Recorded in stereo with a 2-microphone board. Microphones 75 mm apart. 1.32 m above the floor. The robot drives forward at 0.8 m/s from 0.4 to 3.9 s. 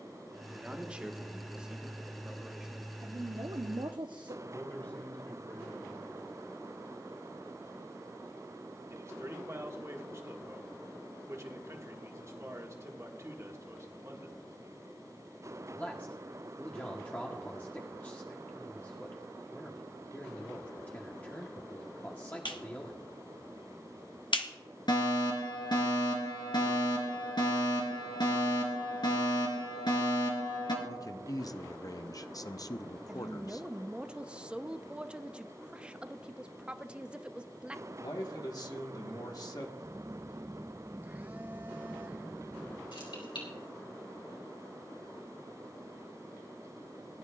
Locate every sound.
0.5 s a man speaking: 20° right (ahead or behind), 1.1 m; by 2.9 s 5° right (ahead or behind), 3 m
3.0 s a woman speaking: 45° right (ahead or behind), 1.0 m; by 4.3 s 70° right (ahead or behind), 0.7 m
4.4 s a man speaking: 30° left (ahead or behind), 2.5 m
8.9 s a man speaking: 40° right (ahead or behind), 1.6 m
15.7 s a man speaking: 20° left (ahead or behind), 1.0 m
22.4 s a clap: 85° left, 1.1 m
24.9 s a fire alarm: 65° left (ahead or behind), 2.5 m
30.9 s a man speaking: 50° left (ahead or behind), 0.5 m
33.1 s a woman speaking: 15° right (ahead or behind), 0.6 m
38.0 s a man speaking: 55° left (ahead or behind), 1.3 m
39.8 s a phone buzzing: 20° right (ahead or behind), 0.9 m
42.9 s keys jangling: 75° left (ahead or behind), 3.5 m